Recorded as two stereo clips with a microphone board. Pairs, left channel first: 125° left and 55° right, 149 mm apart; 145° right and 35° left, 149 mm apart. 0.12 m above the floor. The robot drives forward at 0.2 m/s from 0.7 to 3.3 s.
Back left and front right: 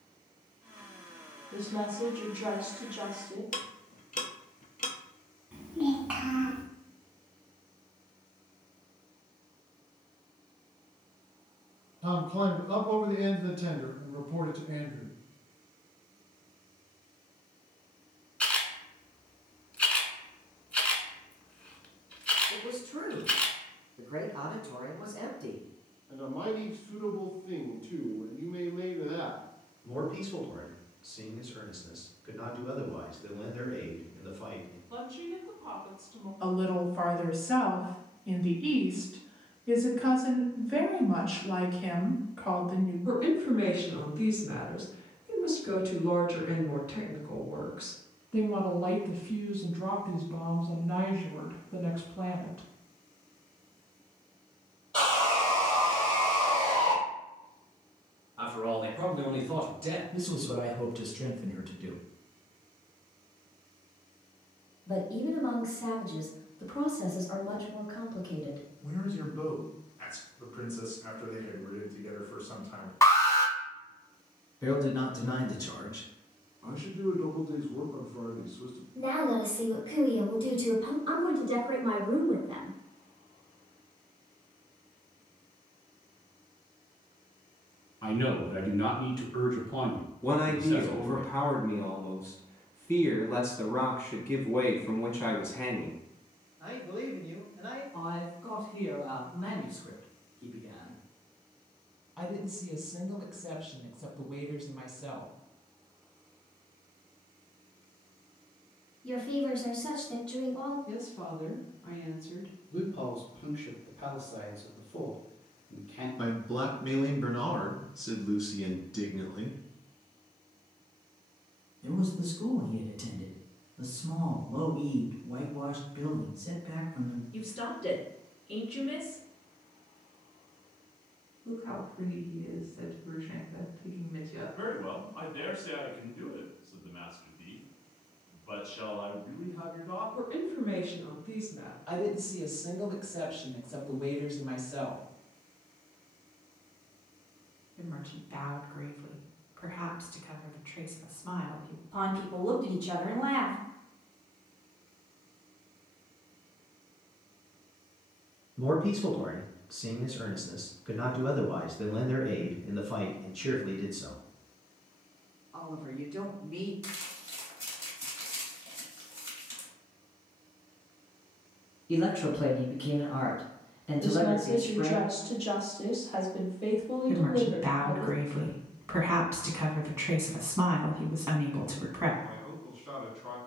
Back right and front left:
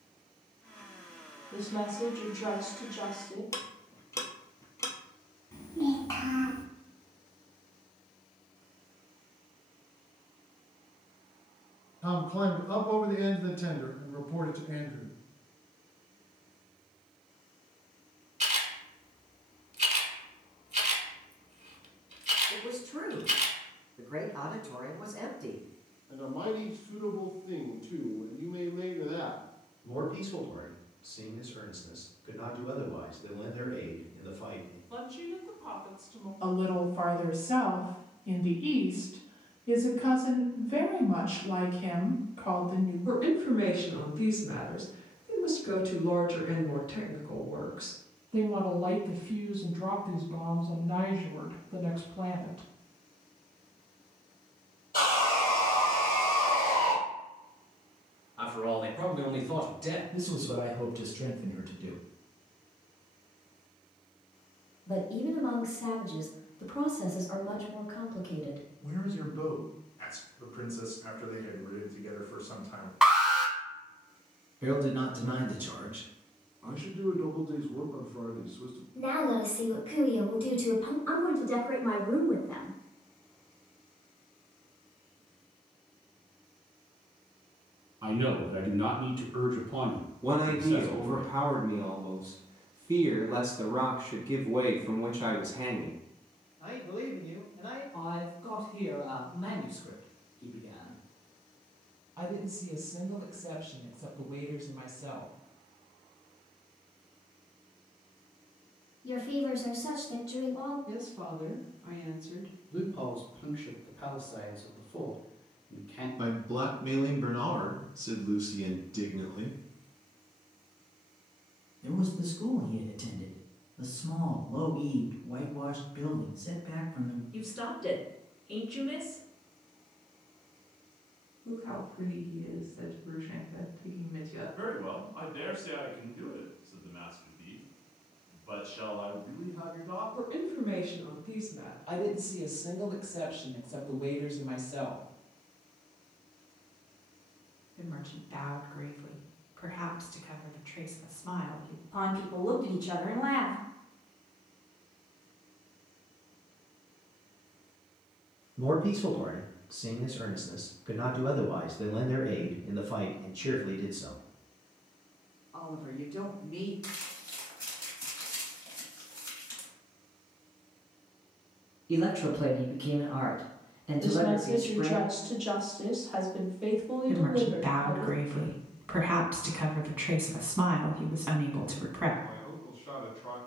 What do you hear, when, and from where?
1.5 s a woman speaking: 100° right, 1.2 m; by 3.4 s 135° right, 1.3 m
3.5 s ticking: 145° left, 0.6 m
5.5 s a child speaking: 125° right, 0.7 m
12.0 s a man speaking: 80° right, 1.4 m
18.4 s a camera shutter: 45° left, 0.6 m
22.5 s a man speaking: 50° right, 1.2 m
26.1 s a man speaking: 170° right, 1.2 m
29.8 s a man speaking: 140° right, 1.7 m
34.9 s a woman speaking: 55° right, 1.3 m
36.4 s a woman speaking: 145° right, 1.8 m
43.0 s a woman speaking: 125° right, 1.8 m
48.3 s a woman speaking: 70° left, 1.7 m
54.9 s sawing: 150° right, 1.8 m
58.4 s a man speaking: 65° right, 1.3 m
60.1 s a man speaking: 35° left, 1.2 m
64.9 s a woman speaking: 165° left, 1.4 m
68.8 s a man speaking: straight behind, 1.4 m
73.0 s an alarm: 110° left, 0.8 m
74.6 s a man speaking: 95° left, 1.2 m
76.6 s a man speaking: 35° right, 1.4 m
79.0 s a woman speaking: 170° left, 1.9 m
81.1 s a woman speaking: 85° right, 1.4 m
88.0 s a man speaking: 80° left, 1.4 m
90.2 s a man speaking: 70° left, 1.4 m
96.6 s a man speaking: 140° right, 1.6 m
97.9 s a man speaking: 165° right, 1.7 m
102.2 s a woman speaking: 25° left, 1.1 m
109.0 s a woman speaking: 165° right, 1.3 m
110.8 s a woman speaking: 100° left, 1.1 m
112.7 s a man speaking: 140° left, 1.6 m
116.2 s a man speaking: 80° left, 1.3 m
121.8 s a man speaking: 105° right, 1.6 m
127.3 s a woman speaking: 125° left, 1.9 m
131.4 s a woman speaking: 175° left, 1.7 m
134.6 s a man speaking: 80° left, 1.9 m
140.1 s a woman speaking: 90° left, 1.9 m
141.9 s a woman speaking: 150° right, 1.9 m
147.8 s a woman speaking: 175° right, 1.2 m
151.9 s a woman speaking: 155° left, 1.9 m
158.6 s a man speaking: 35° left, 1.3 m
165.5 s a woman speaking: 135° right, 1.3 m
166.8 s crumpling: 110° right, 1.7 m
171.9 s a man speaking: 70° left, 1.3 m
174.0 s a woman speaking: 120° left, 1.6 m
177.1 s a woman speaking: 20° right, 1.2 m
182.2 s a man speaking: 140° right, 1.3 m